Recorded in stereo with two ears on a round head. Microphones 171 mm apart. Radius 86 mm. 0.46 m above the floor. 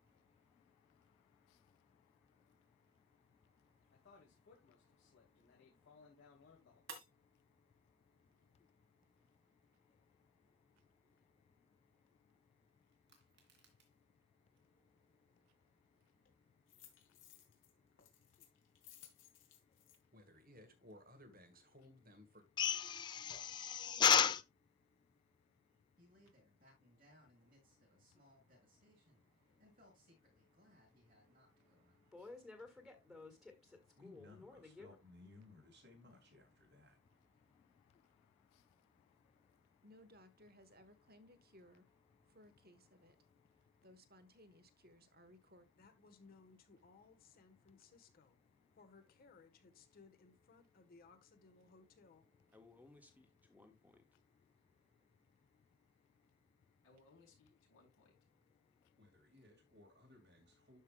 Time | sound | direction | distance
3.9 | a man speaking | 65° left (ahead or behind) | 3 m
6.9 | breaking glass | 75° right (ahead or behind) | 2 m
13.1 | crushing | 60° right (ahead or behind) | 2.5 m
16.2 | keys jangling | 75° left (ahead or behind) | 2.5 m
20.1 | a man speaking | 50° right (ahead or behind) | 1.8 m
22.6 | a drill | 25° left (ahead or behind) | 0.5 m
26.0 | a man speaking | 45° right (ahead or behind) | 6.5 m
32.1 | a woman speaking | centre (ahead or behind) | 1.7 m
34.0 | a man speaking | 60° right (ahead or behind) | 3 m
39.8 | a woman speaking | 50° right (ahead or behind) | 1.1 m
45.8 | a woman speaking | 50° left (ahead or behind) | 1.7 m
52.5 | a man speaking | 10° right (ahead or behind) | 1.4 m
56.8 | a man speaking | 75° left (ahead or behind) | 6 m
59.0 | a man speaking | 60° right (ahead or behind) | 2.5 m